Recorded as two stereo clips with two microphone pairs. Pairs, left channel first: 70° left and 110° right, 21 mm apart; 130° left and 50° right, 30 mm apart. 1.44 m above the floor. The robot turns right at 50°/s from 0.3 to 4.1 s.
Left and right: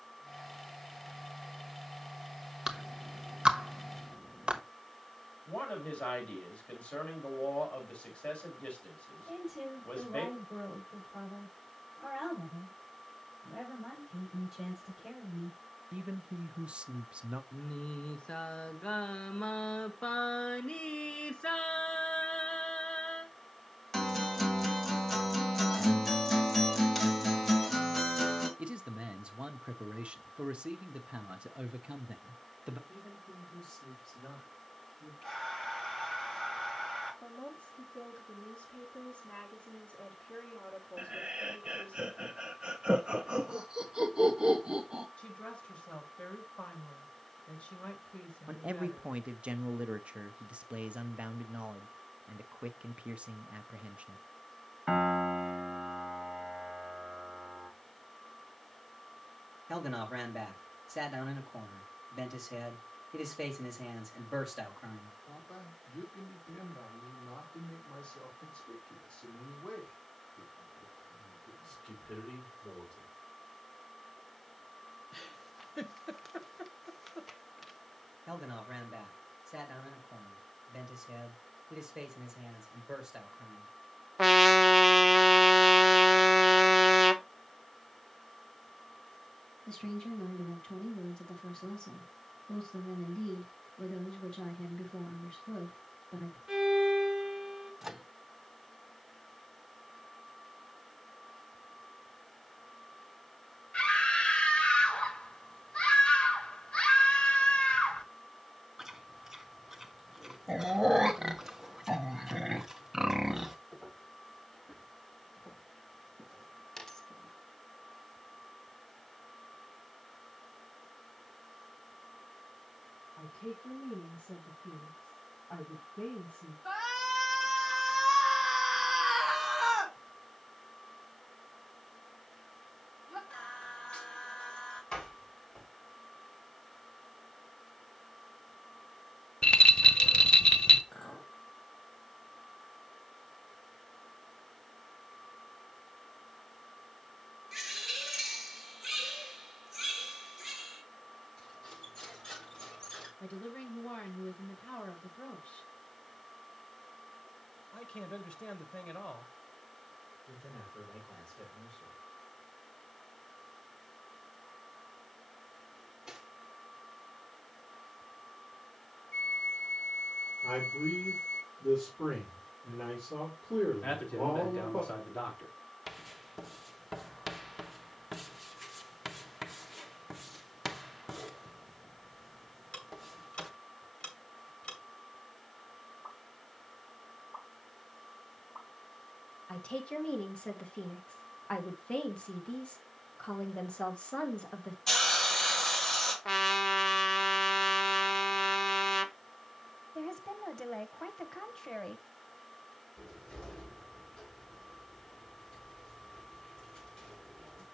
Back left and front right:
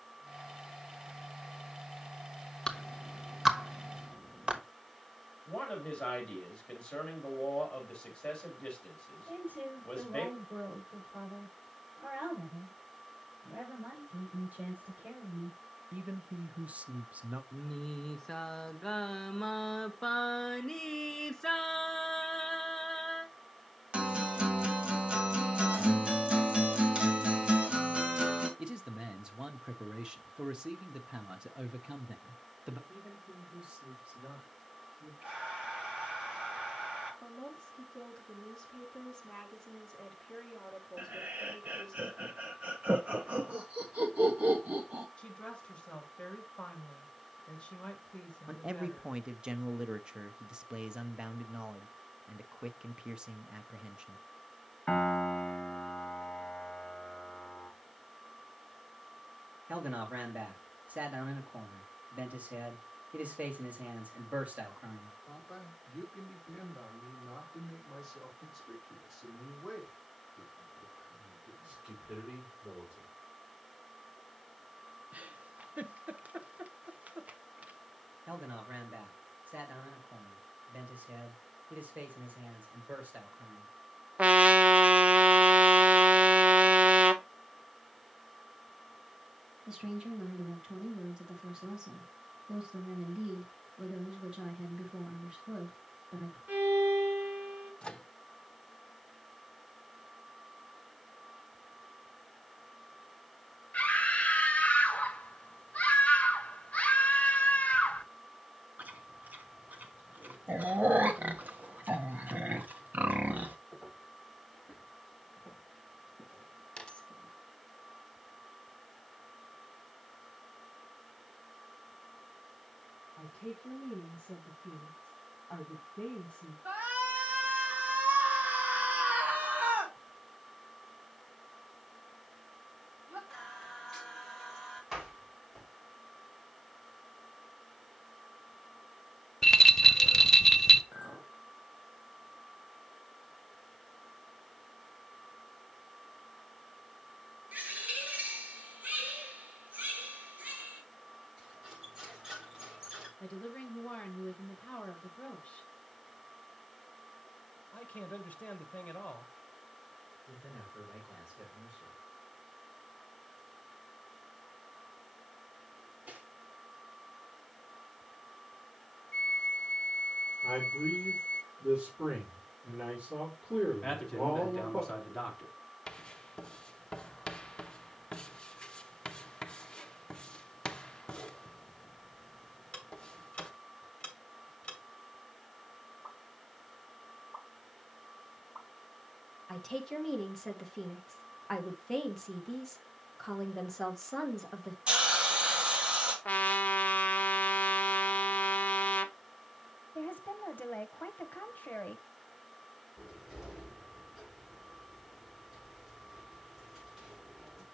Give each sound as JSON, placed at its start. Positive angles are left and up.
{"t": 2.7, "sound": "a clap", "azimuth_deg": -165, "distance_m": 1.0}
{"t": 5.5, "sound": "a man speaking", "azimuth_deg": 70, "distance_m": 3.0}
{"t": 9.3, "sound": "a woman speaking", "azimuth_deg": -20, "distance_m": 4.5}
{"t": 15.9, "sound": "a man speaking", "azimuth_deg": -85, "distance_m": 0.5}
{"t": 17.5, "sound": "singing", "azimuth_deg": 60, "distance_m": 0.7}
{"t": 23.9, "sound": "a guitar", "azimuth_deg": 0, "distance_m": 2.0}
{"t": 28.6, "sound": "a man speaking", "azimuth_deg": -105, "distance_m": 0.7}
{"t": 32.9, "sound": "a man speaking", "azimuth_deg": 10, "distance_m": 3.5}
{"t": 35.2, "sound": "breathing", "azimuth_deg": 5, "distance_m": 6.0}
{"t": 37.2, "sound": "a woman speaking", "azimuth_deg": 60, "distance_m": 2.5}
{"t": 41.0, "sound": "laughter", "azimuth_deg": -65, "distance_m": 0.6}
{"t": 45.2, "sound": "a woman speaking", "azimuth_deg": 80, "distance_m": 2.0}
{"t": 48.5, "sound": "a man speaking", "azimuth_deg": -110, "distance_m": 0.6}
{"t": 54.9, "sound": "a piano", "azimuth_deg": -165, "distance_m": 1.0}
{"t": 59.7, "sound": "a man speaking", "azimuth_deg": -15, "distance_m": 2.5}
{"t": 65.2, "sound": "a man speaking", "azimuth_deg": 40, "distance_m": 3.0}
{"t": 71.6, "sound": "a man speaking", "azimuth_deg": 15, "distance_m": 4.0}
{"t": 75.1, "sound": "a giggle", "azimuth_deg": -15, "distance_m": 0.7}
{"t": 78.3, "sound": "a man speaking", "azimuth_deg": -40, "distance_m": 1.8}
{"t": 84.2, "sound": "a trumpet", "azimuth_deg": -20, "distance_m": 0.7}
{"t": 89.7, "sound": "a woman speaking", "azimuth_deg": 20, "distance_m": 2.5}
{"t": 96.5, "sound": "a violin", "azimuth_deg": -45, "distance_m": 1.7}
{"t": 97.8, "sound": "a microwave", "azimuth_deg": 180, "distance_m": 0.7}
{"t": 103.7, "sound": "a scream", "azimuth_deg": 100, "distance_m": 1.2}
{"t": 108.8, "sound": "chewing", "azimuth_deg": -35, "distance_m": 1.0}
{"t": 113.7, "sound": "footsteps", "azimuth_deg": -5, "distance_m": 6.0}
{"t": 116.8, "sound": "a dropped coin", "azimuth_deg": 120, "distance_m": 1.1}
{"t": 123.2, "sound": "a woman speaking", "azimuth_deg": 90, "distance_m": 1.9}
{"t": 126.7, "sound": "a shout", "azimuth_deg": -25, "distance_m": 2.5}
{"t": 133.3, "sound": "singing", "azimuth_deg": 45, "distance_m": 3.5}
{"t": 134.9, "sound": "a door slam", "azimuth_deg": 30, "distance_m": 4.0}
{"t": 139.4, "sound": "a rattle", "azimuth_deg": 65, "distance_m": 0.6}
{"t": 140.9, "sound": "a clink", "azimuth_deg": 0, "distance_m": 1.8}
{"t": 147.5, "sound": "a bird", "azimuth_deg": -25, "distance_m": 2.5}
{"t": 151.4, "sound": "cutlery clinking", "azimuth_deg": 15, "distance_m": 6.0}
{"t": 153.2, "sound": "a woman speaking", "azimuth_deg": 85, "distance_m": 1.8}
{"t": 157.7, "sound": "a man speaking", "azimuth_deg": 100, "distance_m": 1.2}
{"t": 160.3, "sound": "a man speaking", "azimuth_deg": 20, "distance_m": 4.5}
{"t": 165.7, "sound": "cutlery clinking", "azimuth_deg": -40, "distance_m": 1.7}
{"t": 169.1, "sound": "a flute", "azimuth_deg": 90, "distance_m": 0.6}
{"t": 170.4, "sound": "a man speaking", "azimuth_deg": 15, "distance_m": 3.5}
{"t": 173.8, "sound": "a man speaking", "azimuth_deg": 55, "distance_m": 3.5}
{"t": 175.9, "sound": "writing", "azimuth_deg": 160, "distance_m": 0.7}
{"t": 182.7, "sound": "ticking", "azimuth_deg": 80, "distance_m": 2.5}
{"t": 186.0, "sound": "a pop", "azimuth_deg": -20, "distance_m": 2.0}
{"t": 189.5, "sound": "a woman speaking", "azimuth_deg": 50, "distance_m": 1.5}
{"t": 194.9, "sound": "a hiss", "azimuth_deg": 5, "distance_m": 1.6}
{"t": 196.2, "sound": "a trumpet", "azimuth_deg": 140, "distance_m": 0.7}
{"t": 199.9, "sound": "a woman speaking", "azimuth_deg": 135, "distance_m": 0.9}
{"t": 203.0, "sound": "a cupboard door", "azimuth_deg": 30, "distance_m": 4.5}